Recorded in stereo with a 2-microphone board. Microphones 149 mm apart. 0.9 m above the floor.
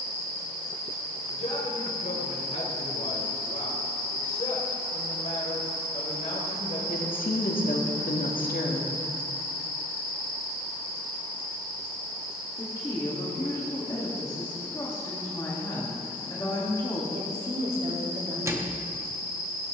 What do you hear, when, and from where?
1.3 s a man speaking: 60° left (ahead or behind), 3 m
6.9 s a woman speaking: 70° left (ahead or behind), 1.6 m
12.6 s a woman speaking: 25° left (ahead or behind), 1.8 m
17.1 s a woman speaking: 55° right (ahead or behind), 3.5 m
18.4 s a microwave: 15° right (ahead or behind), 0.8 m